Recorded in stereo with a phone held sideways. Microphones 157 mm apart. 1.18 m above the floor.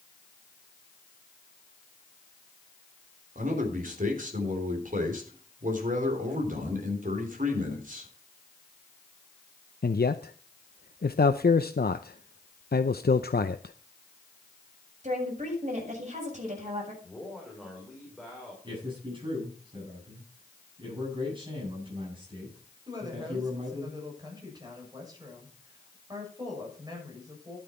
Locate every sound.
3.4 s a man speaking: 55° right (ahead or behind), 3.5 m
9.8 s a man speaking: 75° left (ahead or behind), 0.6 m
15.0 s a woman speaking: 45° right (ahead or behind), 7 m
17.0 s a man speaking: centre (ahead or behind), 4 m
18.6 s a man speaking: 30° right (ahead or behind), 8.5 m
22.9 s a woman speaking: 25° right (ahead or behind), 7 m